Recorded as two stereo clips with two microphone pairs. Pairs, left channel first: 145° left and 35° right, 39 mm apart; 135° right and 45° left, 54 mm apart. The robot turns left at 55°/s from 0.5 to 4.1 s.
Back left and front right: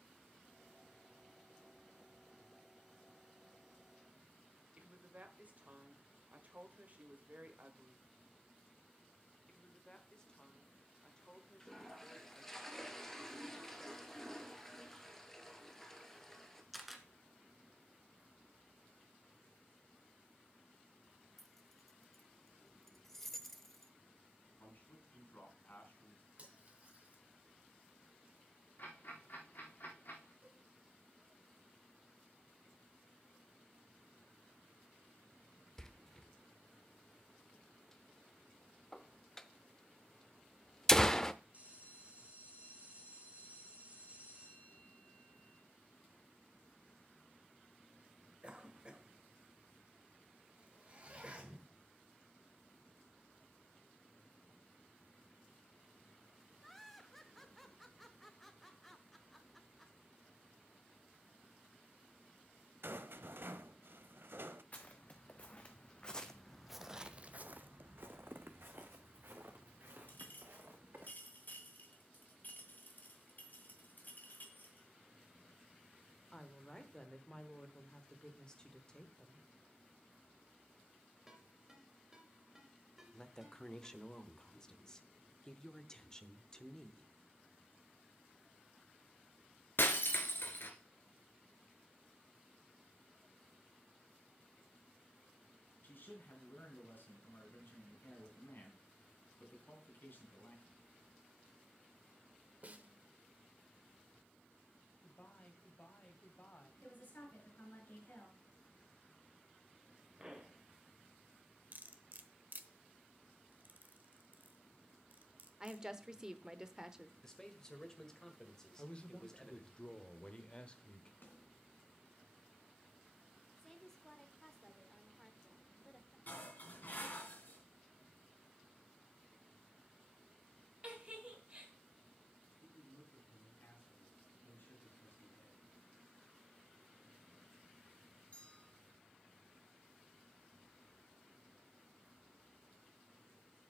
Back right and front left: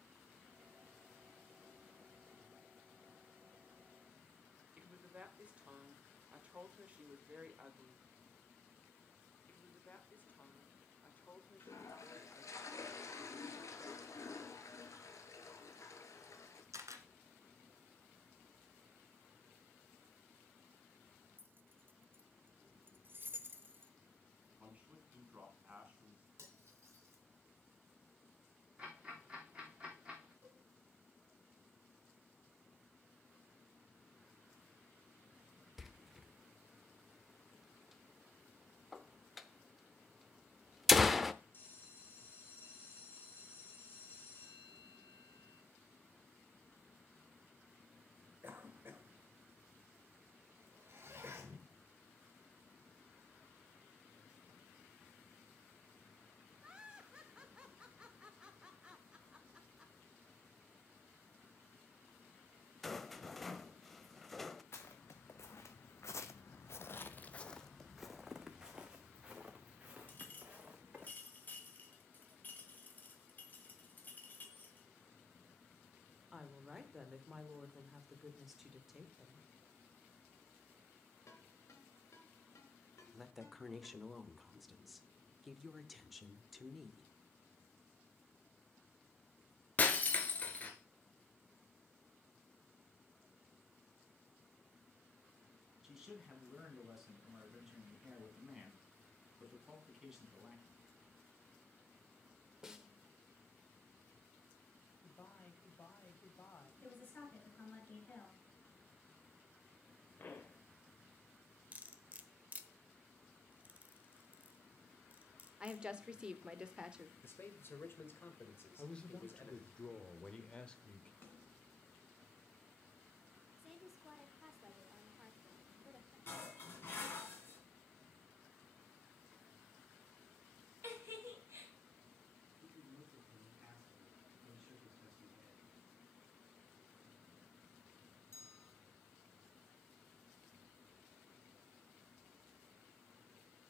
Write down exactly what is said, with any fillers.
It was about this time I told her she was very ugly. It was about this time I told her she was very ugly. One swiftly dropped ashes. I will write them if my lord will have the goodness to dictate them. Let that carnation alone, Constance. Give your attention to me. She should have learned a lesson from our adventure in the air with the man, but the qualifications were lacking. Goodbye, goodbye, goodbye. There was a socket upon Lucky Hill. I have just received my dispatcher. The spade of Sir Richmond's confidences. I was about was to evident. withdraw when he asked me. Sandy squatted cross-legged on the hearthrug, lit a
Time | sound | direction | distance
4.8 | a woman speaking | 10° right | 1.6 m
9.5 | a woman speaking | 160° right | 1.4 m
11.6 | a toilet flushing | 135° right | 1.2 m
16.7 | a camera shutter | 55° left | 1.1 m
21.4 | keys jangling | 70° left | 0.6 m
24.6 | a man speaking | 110° left | 4 m
26.4 | cutlery clinking | 20° left | 2.5 m
28.8 | ticking | 115° left | 3.5 m
30.4 | a cowbell | 5° right | 4 m
35.8 | a door slam | 135° left | 0.6 m
41.5 | a bell | 85° right | 3 m
48.4 | a cough | 20° left | 1.3 m
50.6 | a zipper | 15° left | 2 m
56.6 | laughter | 85° left | 0.8 m
62.8 | a rattle | 50° right | 0.6 m
64.7 | footsteps | 170° right | 1.8 m
70.1 | a clink | 175° left | 1.6 m
76.3 | a woman speaking | 130° left | 1.4 m
81.3 | a ringtone | 115° right | 2.5 m
83.1 | a woman speaking | 135° left | 0.8 m
89.8 | breaking glass | 170° left | 1.6 m
95.8 | a man speaking | 130° left | 3 m
102.6 | a snare drum | 30° right | 1.0 m
105.0 | a man speaking | 175° right | 1.9 m
106.8 | a woman speaking | 170° left | 4.5 m
110.2 | a pop | 100° right | 2 m
111.7 | cutlery clinking | 10° right | 0.9 m
115.6 | a woman speaking | 15° left | 0.8 m
117.2 | a man speaking | 150° right | 1.6 m
118.8 | a man speaking | 170° left | 1.2 m
121.2 | a snare drum | 175° left | 2.5 m
123.6 | a woman speaking | 120° left | 1.1 m
126.3 | dishes clattering | 175° right | 4 m
130.8 | a giggle | 25° left | 2.5 m
132.4 | a man speaking | 145° left | 4 m
138.3 | a bell | 160° right | 1.1 m